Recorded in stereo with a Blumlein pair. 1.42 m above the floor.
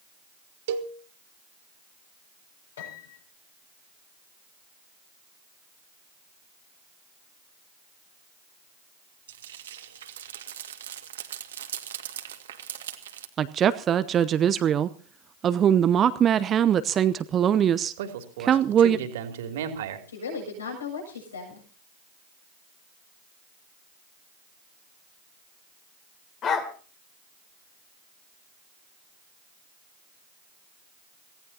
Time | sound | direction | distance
0.7 | a cowbell | 55° right | 1.5 m
2.8 | a piano | 60° left | 6.5 m
9.3 | frying | 60° right | 2 m
13.4 | a woman speaking | 25° right | 0.9 m
18.0 | a man speaking | 55° right | 3 m
20.1 | a woman speaking | 70° left | 7.5 m
26.4 | a dog barking | 30° left | 2.5 m